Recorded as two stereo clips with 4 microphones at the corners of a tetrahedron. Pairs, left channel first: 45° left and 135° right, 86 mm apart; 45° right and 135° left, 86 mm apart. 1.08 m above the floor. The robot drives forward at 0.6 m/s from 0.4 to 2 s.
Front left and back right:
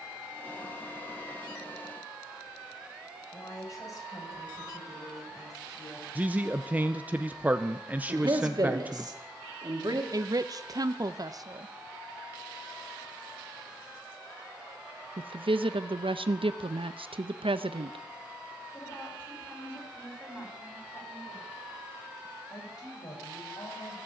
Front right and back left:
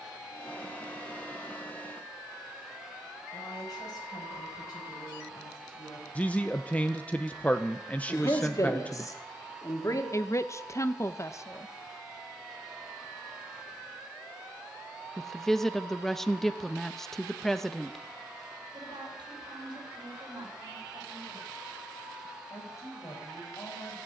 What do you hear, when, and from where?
3.3 s a woman speaking: 5° right, 5.5 m
6.2 s a man speaking: 90° right, 0.6 m
8.1 s a man speaking: 95° right, 1.9 m
10.1 s a woman speaking: 95° right, 0.7 m
15.2 s a woman speaking: 130° right, 0.7 m
18.7 s a woman speaking: 110° left, 5 m
22.5 s a woman speaking: 5° left, 6 m